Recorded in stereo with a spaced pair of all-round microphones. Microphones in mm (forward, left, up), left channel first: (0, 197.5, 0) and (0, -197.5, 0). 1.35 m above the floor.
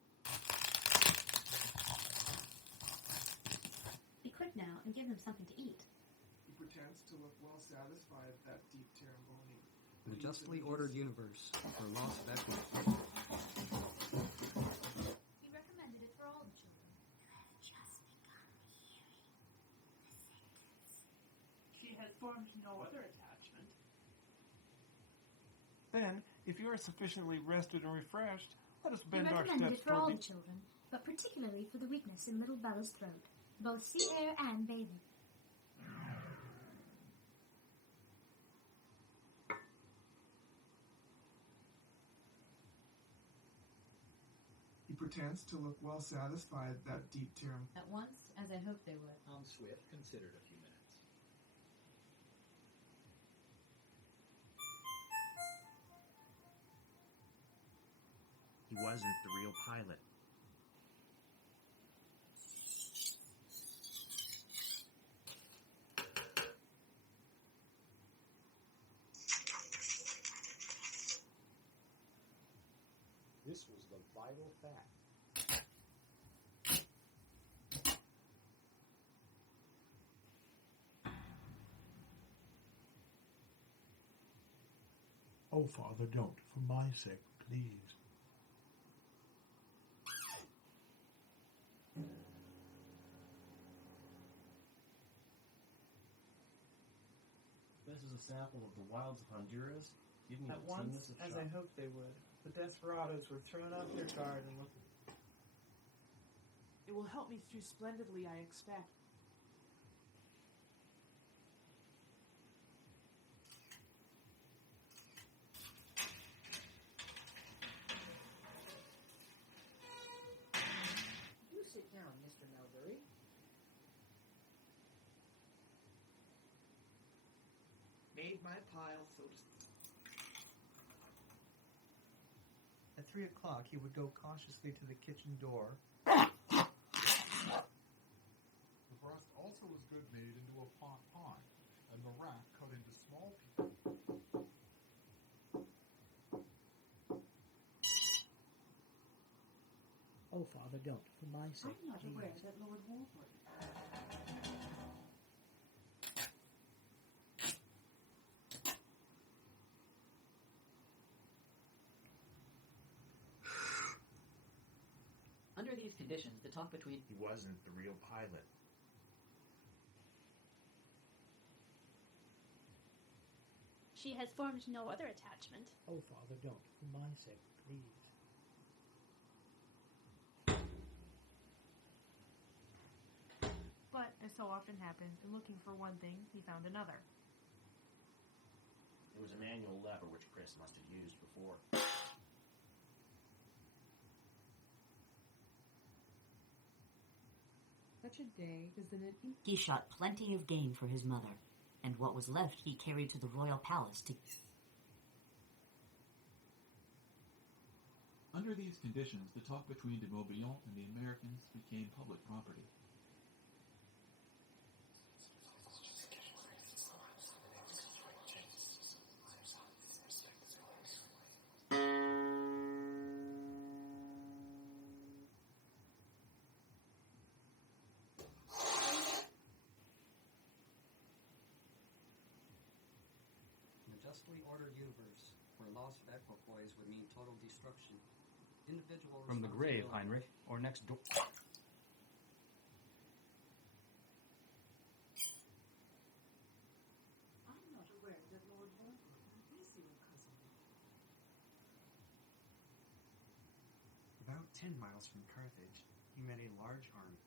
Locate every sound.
0.2 s a crack: 75° left (ahead or behind), 0.5 m
4.2 s a woman speaking: 50° left (ahead or behind), 1.6 m
6.5 s a woman speaking: 35° left (ahead or behind), 3 m
10.1 s a man speaking: 45° left (ahead or behind), 0.6 m
11.5 s running footsteps: 50° left (ahead or behind), 2 m; by 15.1 s 25° left (ahead or behind), 2.5 m
15.4 s a woman speaking: 60° left (ahead or behind), 1.2 m
17.2 s whispering: 30° left (ahead or behind), 1.0 m
21.7 s a woman speaking: 45° left (ahead or behind), 3 m
25.9 s a man speaking: 55° left (ahead or behind), 0.7 m
29.1 s a woman speaking: 40° left (ahead or behind), 1.0 m
34.0 s a cowbell: 60° left (ahead or behind), 2.5 m
35.8 s a whoosh: 40° left (ahead or behind), 2.5 m
39.5 s dishes clattering: 25° left (ahead or behind), 0.5 m
44.9 s a woman speaking: 40° left (ahead or behind), 3.5 m
47.8 s a woman speaking: 55° left (ahead or behind), 1.1 m
49.3 s a man speaking: 25° left (ahead or behind), 1.2 m
54.6 s a ringtone: 60° left (ahead or behind), 1.7 m
58.7 s a man speaking: 40° left (ahead or behind), 0.5 m
62.4 s cutlery clinking: 40° left (ahead or behind), 3 m
65.3 s tapping: 35° left (ahead or behind), 1.0 m
69.1 s scissors: 45° right (ahead or behind), 1.1 m
73.4 s a man speaking: 10° right (ahead or behind), 1.0 m
75.3 s tearing paper: 30° left (ahead or behind), 3 m
81.0 s an explosion: 75° left (ahead or behind), 0.7 m
85.5 s a man speaking: 70° left (ahead or behind), 0.9 m
90.1 s a cupboard door: 70° left (ahead or behind), 1.4 m
92.0 s a microwave: 5° right (ahead or behind), 1.0 m
97.9 s a man speaking: 5° right (ahead or behind), 2.5 m
100.5 s a woman speaking: 5° right (ahead or behind), 2 m
103.7 s a drawer: 20° left (ahead or behind), 1.4 m
106.9 s a woman speaking: centre (ahead or behind), 1.2 m
113.4 s a camera shutter: 25° left (ahead or behind), 3 m
115.5 s a squeak: 50° left (ahead or behind), 1.7 m
121.4 s a man speaking: 10° left (ahead or behind), 2.0 m
128.1 s a woman speaking: 25° left (ahead or behind), 1.8 m
129.5 s a dropped coin: 45° left (ahead or behind), 1.0 m
133.0 s a man speaking: 60° right (ahead or behind), 0.7 m
136.1 s a zipper: 65° left (ahead or behind), 0.5 m
138.9 s a man speaking: 80° left, 1.1 m
143.6 s knocking: 45° left (ahead or behind), 2 m
147.8 s an alarm: 5° right (ahead or behind), 2 m
150.3 s a man speaking: 25° left (ahead or behind), 0.6 m
151.6 s a woman speaking: 45° left (ahead or behind), 2.5 m
153.5 s knocking: 80° left, 2 m
156.0 s tearing paper: 10° left (ahead or behind), 1.6 m
162.1 s breathing: 45° right (ahead or behind), 0.6 m
165.6 s a man speaking: 5° right (ahead or behind), 1.5 m
167.1 s a man speaking: 20° right (ahead or behind), 1.2 m
174.0 s a woman speaking: centre (ahead or behind), 0.9 m
175.9 s a man speaking: 20° right (ahead or behind), 0.8 m
180.5 s a thud: 25° right (ahead or behind), 1.1 m
183.9 s a woman speaking: 55° left (ahead or behind), 0.6 m
189.1 s a man speaking: 60° left (ahead or behind), 1.9 m
191.7 s a snare drum: 30° left (ahead or behind), 0.7 m
198.0 s a woman speaking: 25° left (ahead or behind), 0.6 m
199.4 s a man speaking: 45° right (ahead or behind), 0.7 m
204.2 s cutlery clinking: 25° right (ahead or behind), 1.2 m
208.3 s a man speaking: 50° left (ahead or behind), 0.9 m
214.9 s whispering: 10° left (ahead or behind), 1.8 m
221.7 s a guitar: 35° left (ahead or behind), 1.7 m
228.2 s a hiss: 45° left (ahead or behind), 3 m
233.9 s a man speaking: 60° left (ahead or behind), 1.2 m
239.3 s a man speaking: 65° left (ahead or behind), 0.7 m
241.1 s a splash: 75° left (ahead or behind), 0.8 m
245.2 s cutlery clinking: 20° right (ahead or behind), 1.1 m
247.5 s a woman speaking: 30° left (ahead or behind), 2.5 m
254.2 s a man speaking: 55° left (ahead or behind), 1.0 m